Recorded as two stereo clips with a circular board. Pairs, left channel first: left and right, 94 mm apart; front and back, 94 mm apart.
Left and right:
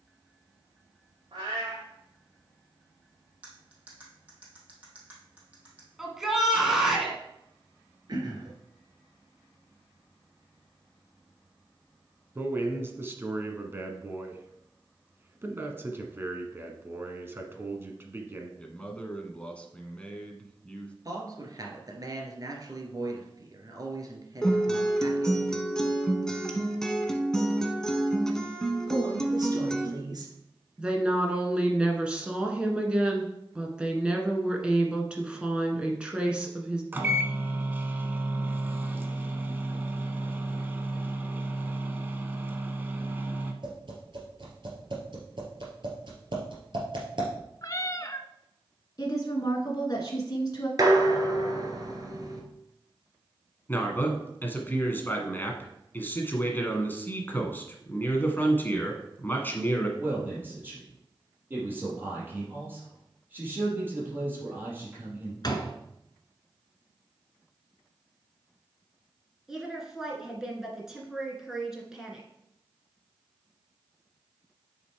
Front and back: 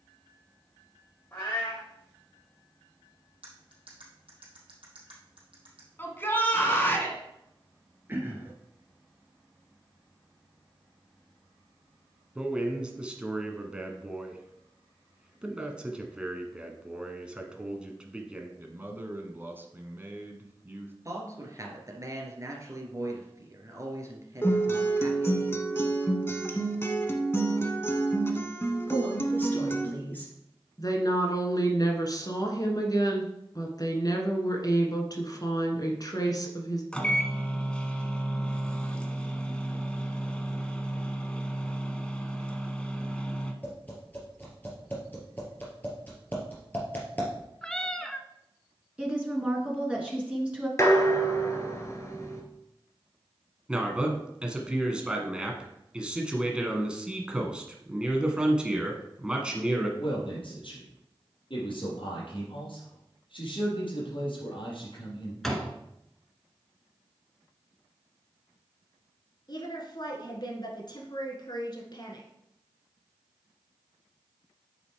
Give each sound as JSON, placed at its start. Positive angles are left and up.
{"t": 1.3, "sound": "a cat meowing", "azimuth_deg": -70, "distance_m": 4.0}
{"t": 3.4, "sound": "cutlery clinking", "azimuth_deg": -165, "distance_m": 3.0}
{"t": 6.0, "sound": "a shout", "azimuth_deg": -10, "distance_m": 1.6}
{"t": 8.1, "sound": "throat clearing", "azimuth_deg": -115, "distance_m": 1.9}
{"t": 12.3, "sound": "a man speaking", "azimuth_deg": -115, "distance_m": 1.2}
{"t": 18.6, "sound": "a man speaking", "azimuth_deg": 150, "distance_m": 1.1}
{"t": 21.1, "sound": "a man speaking", "azimuth_deg": -130, "distance_m": 2.0}
{"t": 24.4, "sound": "a guitar", "azimuth_deg": 15, "distance_m": 1.1}
{"t": 28.9, "sound": "a woman speaking", "azimuth_deg": -65, "distance_m": 2.5}
{"t": 30.8, "sound": "a woman speaking", "azimuth_deg": -15, "distance_m": 1.7}
{"t": 36.9, "sound": "a microwave", "azimuth_deg": -60, "distance_m": 0.9}
{"t": 43.6, "sound": "tapping", "azimuth_deg": -70, "distance_m": 2.5}
{"t": 47.6, "sound": "a cat meowing", "azimuth_deg": 80, "distance_m": 0.6}
{"t": 49.0, "sound": "a woman speaking", "azimuth_deg": 105, "distance_m": 1.5}
{"t": 50.8, "sound": "dishes clattering", "azimuth_deg": -55, "distance_m": 1.8}
{"t": 53.7, "sound": "a man speaking", "azimuth_deg": 115, "distance_m": 1.5}
{"t": 60.0, "sound": "a man speaking", "azimuth_deg": -25, "distance_m": 4.0}
{"t": 65.4, "sound": "a door slam", "azimuth_deg": 85, "distance_m": 1.3}
{"t": 69.5, "sound": "a woman speaking", "azimuth_deg": -10, "distance_m": 1.6}